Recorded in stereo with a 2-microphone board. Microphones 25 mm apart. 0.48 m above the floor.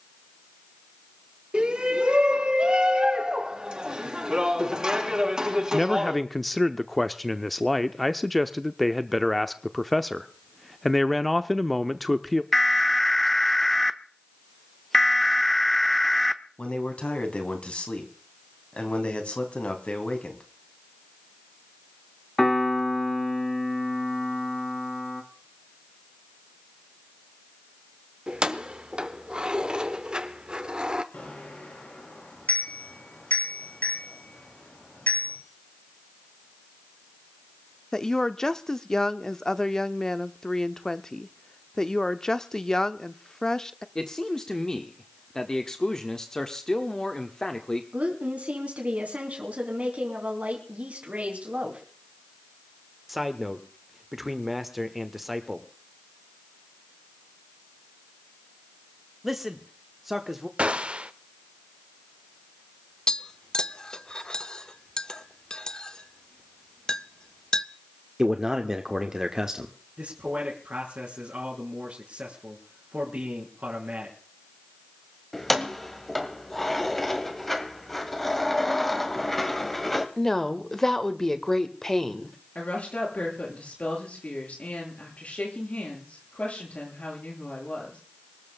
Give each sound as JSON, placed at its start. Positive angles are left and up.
{"t": 1.5, "sound": "a shout", "side_deg": -45, "distance_m": 6.5}
{"t": 5.7, "sound": "a man speaking", "side_deg": 0, "distance_m": 0.7}
{"t": 12.5, "sound": "an alarm", "side_deg": 10, "distance_m": 0.7}
{"t": 16.6, "sound": "a man speaking", "side_deg": 55, "distance_m": 3.0}
{"t": 22.4, "sound": "a piano", "side_deg": 15, "distance_m": 3.0}
{"t": 28.3, "sound": "keys jangling", "side_deg": -40, "distance_m": 1.0}
{"t": 31.1, "sound": "a bicycle bell", "side_deg": 70, "distance_m": 8.0}
{"t": 37.9, "sound": "a woman speaking", "side_deg": 20, "distance_m": 0.7}
{"t": 44.0, "sound": "a man speaking", "side_deg": 25, "distance_m": 1.4}
{"t": 47.9, "sound": "a woman speaking", "side_deg": -70, "distance_m": 3.5}
{"t": 53.1, "sound": "a man speaking", "side_deg": -5, "distance_m": 1.4}
{"t": 59.2, "sound": "a man speaking", "side_deg": -10, "distance_m": 1.2}
{"t": 60.6, "sound": "a gunshot", "side_deg": -55, "distance_m": 0.7}
{"t": 63.1, "sound": "tapping", "side_deg": 30, "distance_m": 0.6}
{"t": 68.2, "sound": "a man speaking", "side_deg": -25, "distance_m": 1.2}
{"t": 70.0, "sound": "a man speaking", "side_deg": -60, "distance_m": 5.0}
{"t": 75.3, "sound": "keys jangling", "side_deg": 10, "distance_m": 1.5}
{"t": 80.2, "sound": "a woman speaking", "side_deg": 20, "distance_m": 1.7}
{"t": 82.5, "sound": "a woman speaking", "side_deg": 70, "distance_m": 8.0}